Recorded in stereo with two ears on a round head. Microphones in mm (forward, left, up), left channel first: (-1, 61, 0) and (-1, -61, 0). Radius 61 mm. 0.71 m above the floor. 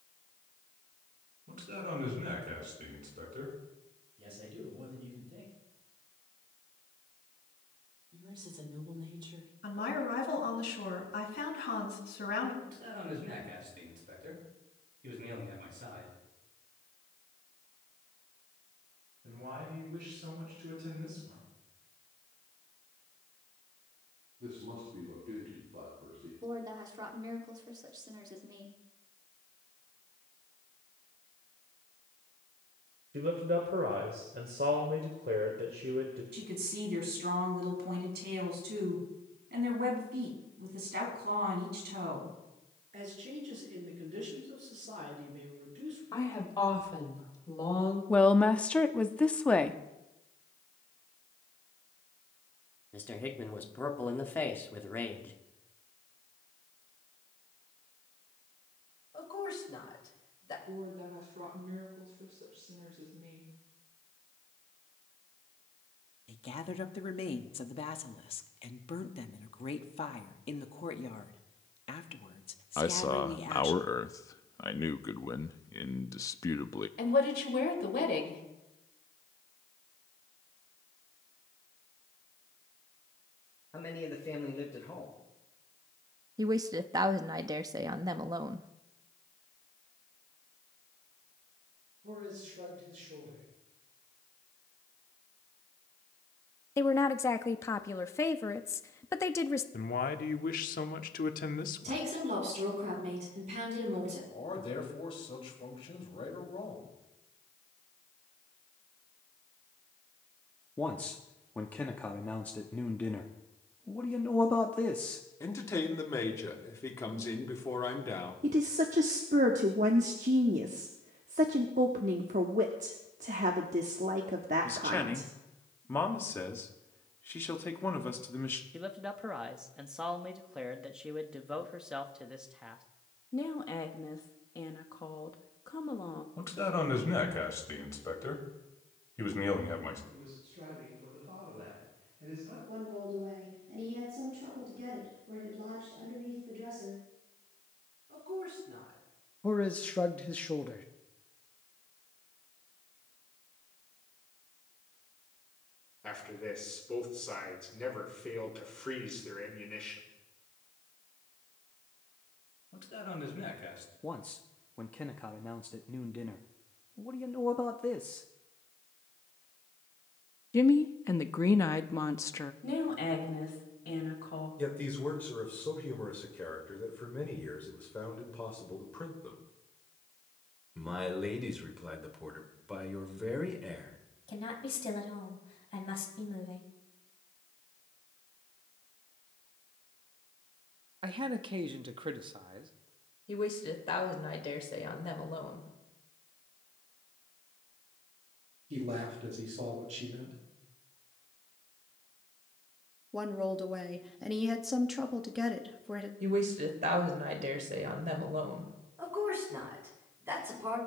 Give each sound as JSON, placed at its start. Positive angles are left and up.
{"t": 1.5, "sound": "a man speaking", "side_deg": -70, "distance_m": 7.5}
{"t": 4.2, "sound": "a man speaking", "side_deg": -45, "distance_m": 9.0}
{"t": 8.1, "sound": "a woman speaking", "side_deg": -35, "distance_m": 3.0}
{"t": 9.6, "sound": "a woman speaking", "side_deg": 80, "distance_m": 6.5}
{"t": 12.6, "sound": "a man speaking", "side_deg": -70, "distance_m": 7.5}
{"t": 19.2, "sound": "a man speaking", "side_deg": -70, "distance_m": 9.0}
{"t": 24.4, "sound": "a man speaking", "side_deg": -60, "distance_m": 5.0}
{"t": 26.4, "sound": "a woman speaking", "side_deg": -30, "distance_m": 1.8}
{"t": 33.1, "sound": "a man speaking", "side_deg": -75, "distance_m": 2.0}
{"t": 36.3, "sound": "a woman speaking", "side_deg": -85, "distance_m": 5.5}
{"t": 42.9, "sound": "a man speaking", "side_deg": -55, "distance_m": 8.5}
{"t": 46.1, "sound": "a woman speaking", "side_deg": 25, "distance_m": 4.0}
{"t": 48.1, "sound": "a woman speaking", "side_deg": 10, "distance_m": 0.8}
{"t": 52.9, "sound": "a man speaking", "side_deg": 15, "distance_m": 1.4}
{"t": 59.1, "sound": "a woman speaking", "side_deg": 35, "distance_m": 4.0}
{"t": 60.7, "sound": "a woman speaking", "side_deg": -65, "distance_m": 6.0}
{"t": 66.3, "sound": "a woman speaking", "side_deg": 45, "distance_m": 1.1}
{"t": 72.8, "sound": "a man speaking", "side_deg": 25, "distance_m": 0.5}
{"t": 77.0, "sound": "a woman speaking", "side_deg": 75, "distance_m": 3.0}
{"t": 83.7, "sound": "a man speaking", "side_deg": 20, "distance_m": 2.5}
{"t": 86.4, "sound": "a woman speaking", "side_deg": -25, "distance_m": 0.6}
{"t": 92.0, "sound": "a man speaking", "side_deg": -60, "distance_m": 8.5}
{"t": 96.8, "sound": "a woman speaking", "side_deg": 20, "distance_m": 0.7}
{"t": 99.7, "sound": "a man speaking", "side_deg": 70, "distance_m": 1.2}
{"t": 101.8, "sound": "a woman speaking", "side_deg": -55, "distance_m": 6.5}
{"t": 104.3, "sound": "a man speaking", "side_deg": 40, "distance_m": 4.5}
{"t": 110.8, "sound": "a man speaking", "side_deg": 10, "distance_m": 0.9}
{"t": 115.4, "sound": "a man speaking", "side_deg": 25, "distance_m": 1.9}
{"t": 118.4, "sound": "a woman speaking", "side_deg": -55, "distance_m": 1.0}
{"t": 124.6, "sound": "a man speaking", "side_deg": 20, "distance_m": 1.4}
{"t": 128.7, "sound": "a man speaking", "side_deg": -5, "distance_m": 0.9}
{"t": 133.3, "sound": "a woman speaking", "side_deg": 25, "distance_m": 1.0}
{"t": 136.4, "sound": "a man speaking", "side_deg": 20, "distance_m": 3.0}
{"t": 140.1, "sound": "a man speaking", "side_deg": -50, "distance_m": 9.0}
{"t": 142.7, "sound": "a woman speaking", "side_deg": -70, "distance_m": 6.0}
{"t": 148.1, "sound": "a woman speaking", "side_deg": -80, "distance_m": 6.5}
{"t": 149.4, "sound": "a man speaking", "side_deg": 10, "distance_m": 0.6}
{"t": 156.0, "sound": "a man speaking", "side_deg": 5, "distance_m": 6.5}
{"t": 162.7, "sound": "a man speaking", "side_deg": 60, "distance_m": 4.0}
{"t": 164.0, "sound": "a man speaking", "side_deg": 10, "distance_m": 0.6}
{"t": 170.5, "sound": "a woman speaking", "side_deg": 20, "distance_m": 0.7}
{"t": 172.6, "sound": "a woman speaking", "side_deg": 80, "distance_m": 6.0}
{"t": 174.6, "sound": "a man speaking", "side_deg": 15, "distance_m": 2.5}
{"t": 180.8, "sound": "a man speaking", "side_deg": -5, "distance_m": 2.0}
{"t": 184.3, "sound": "a woman speaking", "side_deg": 40, "distance_m": 3.5}
{"t": 191.0, "sound": "a man speaking", "side_deg": -35, "distance_m": 0.7}
{"t": 193.3, "sound": "a woman speaking", "side_deg": 40, "distance_m": 2.5}
{"t": 198.7, "sound": "a man speaking", "side_deg": -55, "distance_m": 5.0}
{"t": 203.1, "sound": "a woman speaking", "side_deg": 0, "distance_m": 1.2}
{"t": 206.2, "sound": "a woman speaking", "side_deg": -55, "distance_m": 2.5}
{"t": 209.0, "sound": "a woman speaking", "side_deg": -20, "distance_m": 6.5}